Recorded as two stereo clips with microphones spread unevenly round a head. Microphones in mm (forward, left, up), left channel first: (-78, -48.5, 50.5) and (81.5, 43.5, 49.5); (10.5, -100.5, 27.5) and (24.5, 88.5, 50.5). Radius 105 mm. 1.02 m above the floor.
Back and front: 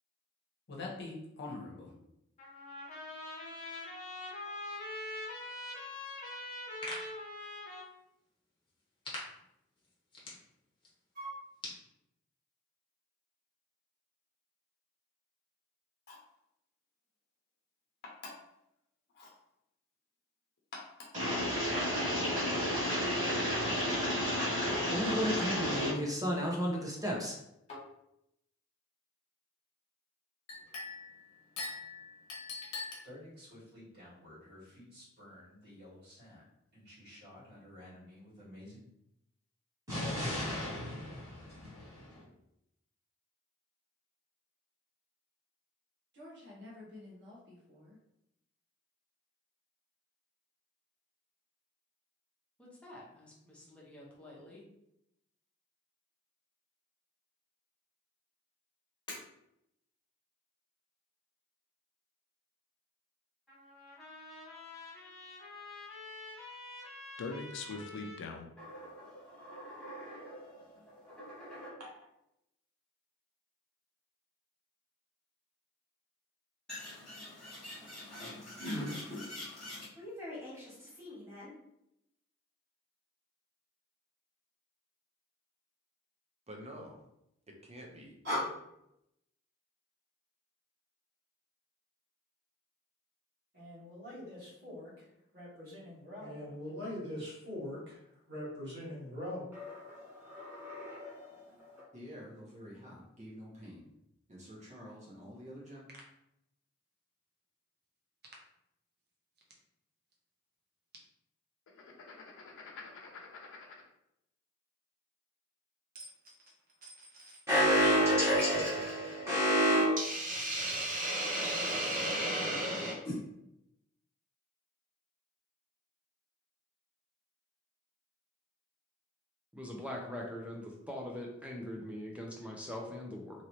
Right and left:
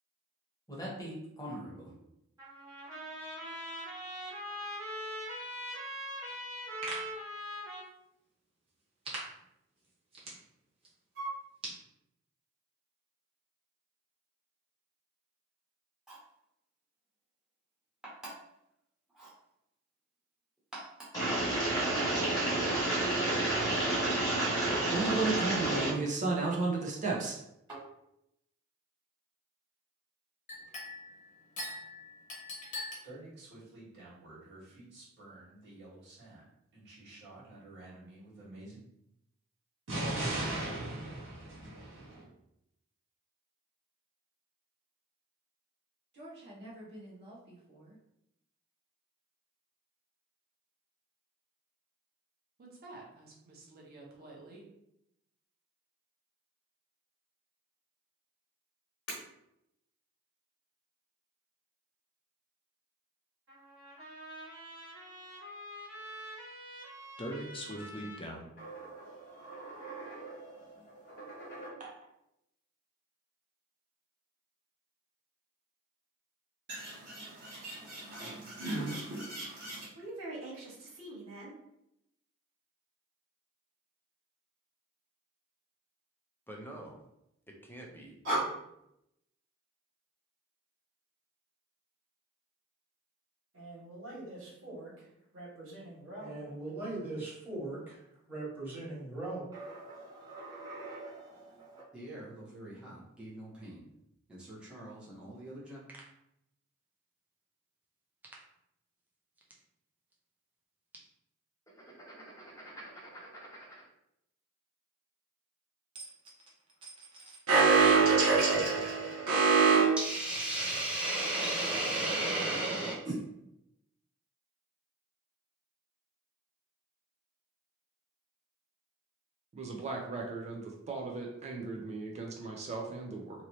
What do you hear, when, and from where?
0.7 s a man speaking: 160° right, 0.9 m
2.4 s a trumpet: 155° left, 0.9 m
6.8 s a pop: 150° left, 1.1 m
11.2 s a flute: 70° left, 1.9 m
16.1 s cutlery clinking: 170° left, 0.8 m
21.1 s boiling: 20° right, 1.5 m
24.9 s a man speaking: 85° left, 0.8 m
27.7 s a thud: 155° left, 1.2 m
30.5 s a clink: 150° right, 0.9 m
33.0 s a man speaking: 55° left, 1.9 m
39.9 s an explosion: 100° left, 1.6 m
46.1 s a woman speaking: 50° left, 1.0 m
52.6 s a woman speaking: 125° left, 1.0 m
59.1 s breaking glass: 85° right, 1.1 m
63.5 s a trumpet: 120° left, 1.7 m
67.2 s a man speaking: 155° right, 0.5 m
68.6 s a dropped coin: 65° right, 1.0 m
71.8 s dishes clattering: 35° left, 0.7 m
76.7 s a bird: 125° left, 1.3 m
80.0 s a woman speaking: 105° left, 1.5 m
86.5 s a man speaking: 20° right, 0.7 m
88.2 s breathing: 60° left, 1.8 m
93.5 s a man speaking: 65° left, 1.9 m
96.2 s a man speaking: 5° left, 1.7 m
99.5 s a dropped coin: 100° left, 1.0 m
101.9 s a man speaking: 5° right, 1.1 m
105.9 s a pop: straight ahead, 0.7 m
111.7 s writing: 170° right, 0.6 m
116.0 s a dropped coin: 45° left, 0.5 m
117.5 s an alarm: 105° left, 1.5 m
120.0 s a hiss: 5° right, 0.8 m
123.0 s a whoosh: 140° left, 1.9 m
129.5 s a man speaking: 105° left, 0.5 m